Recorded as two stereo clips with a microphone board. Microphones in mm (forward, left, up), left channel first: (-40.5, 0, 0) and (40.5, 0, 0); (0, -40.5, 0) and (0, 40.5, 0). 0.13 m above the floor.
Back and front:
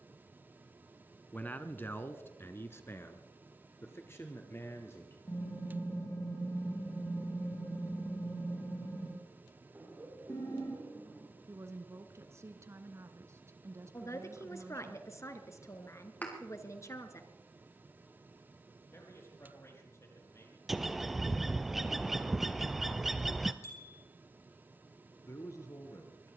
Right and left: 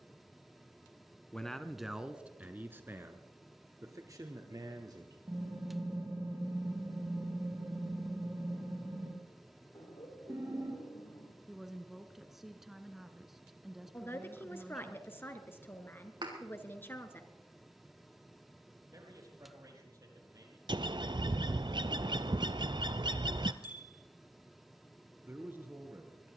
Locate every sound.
1.3 s a man speaking: 150° right, 1.1 m; by 5.2 s 120° left, 2.5 m
5.3 s typing on a keyboard: 135° left, 6.5 m
9.7 s laughter: 65° right, 5.5 m
11.5 s a woman speaking: 5° left, 1.2 m
13.9 s a man speaking: 145° right, 1.6 m
16.2 s a thud: 110° left, 4 m
18.9 s a man speaking: 130° left, 5 m
20.7 s a bird: 85° left, 0.7 m
23.6 s a bicycle bell: 125° right, 3 m
25.2 s a man speaking: 145° left, 2.5 m